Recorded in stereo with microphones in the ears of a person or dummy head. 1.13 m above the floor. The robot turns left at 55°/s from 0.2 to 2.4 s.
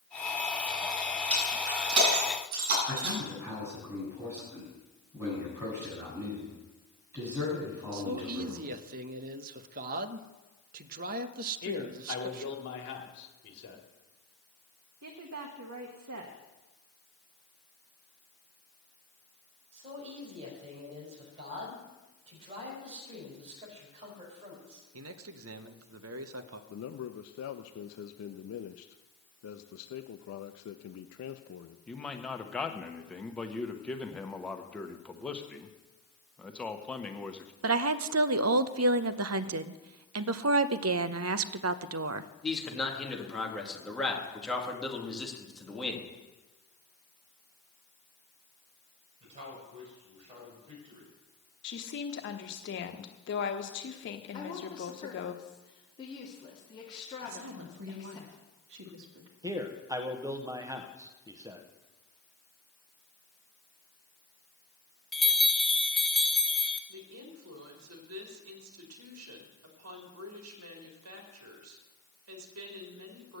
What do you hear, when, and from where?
1.3 s breaking glass: 10° left (ahead or behind), 6 m; by 3.2 s 50° right (ahead or behind), 6 m
2.9 s a man speaking: 10° right (ahead or behind), 6.5 m
7.9 s a man speaking: 45° right (ahead or behind), 0.9 m
11.6 s a man speaking: 65° left (ahead or behind), 2 m
15.0 s a woman speaking: 80° right, 1.1 m
19.7 s a man speaking: 30° right (ahead or behind), 4.5 m
24.9 s a man speaking: 65° right (ahead or behind), 0.8 m
26.7 s a man speaking: 80° left, 0.7 m
31.9 s a man speaking: 5° left (ahead or behind), 1.0 m
37.6 s a woman speaking: 70° right (ahead or behind), 0.5 m
42.4 s a man speaking: 5° left (ahead or behind), 2 m
49.2 s a man speaking: 30° right (ahead or behind), 7 m
51.6 s a woman speaking: 55° left (ahead or behind), 1.2 m
54.3 s a woman speaking: 25° left (ahead or behind), 2 m
57.2 s a woman speaking: 70° right (ahead or behind), 2.5 m
59.4 s a man speaking: 15° right (ahead or behind), 0.8 m
65.1 s a bell: centre (ahead or behind), 1.2 m
66.9 s a woman speaking: 75° right (ahead or behind), 3 m